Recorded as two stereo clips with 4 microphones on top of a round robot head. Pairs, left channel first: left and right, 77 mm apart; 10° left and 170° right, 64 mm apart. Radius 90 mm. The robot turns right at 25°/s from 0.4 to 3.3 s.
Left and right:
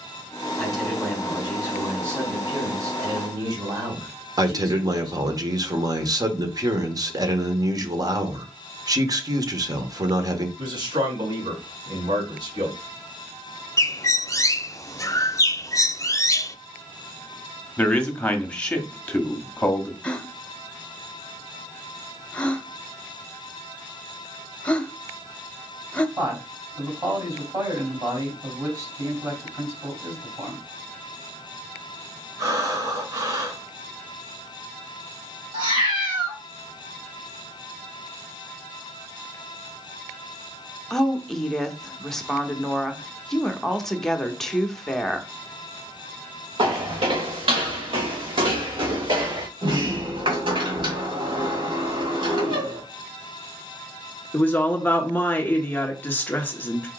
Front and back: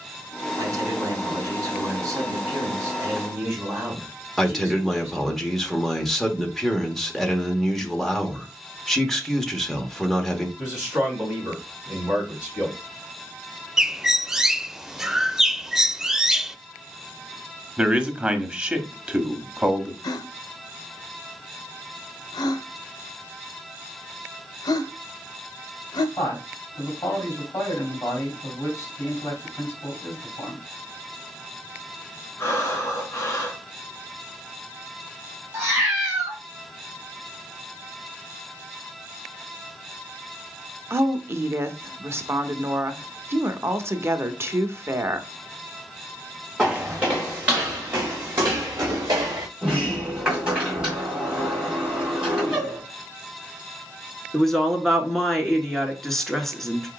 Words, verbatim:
I tendered my apologies for my sudden appearance at an unusual hour. I tendered my apologies for my sudden appearance at an unusual hour. She excused herself for not having... Who's a strong believer in Margaret's guilt. There is a kind of ship, too, called... Five. Of the qualities required in the body of which the intellectual principle is the form. Oh, Edith, responded Nora, you are altogether too fair. It was all about my idiotic distresses and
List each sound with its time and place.
0.6 s a man speaking: straight behind, 3 m; by 5.4 s 115° right, 3 m
4.4 s a man speaking: 75° right, 1.2 m
10.6 s a man speaking: 95° right, 3.5 m
13.8 s a bird: 110° left, 0.6 m
17.8 s a man speaking: 145° left, 1.3 m
20.0 s a gasp: 15° left, 0.7 m
26.2 s a man speaking: 40° right, 3 m
32.4 s breathing: 50° right, 3 m
35.5 s a cat meowing: 115° right, 2.5 m
40.9 s a woman speaking: 175° left, 0.9 m
46.6 s footsteps: 85° right, 2 m; by 49.5 s 130° right, 1.6 m
49.6 s a sliding door: 90° right, 2 m
54.3 s a woman speaking: 95° left, 1.4 m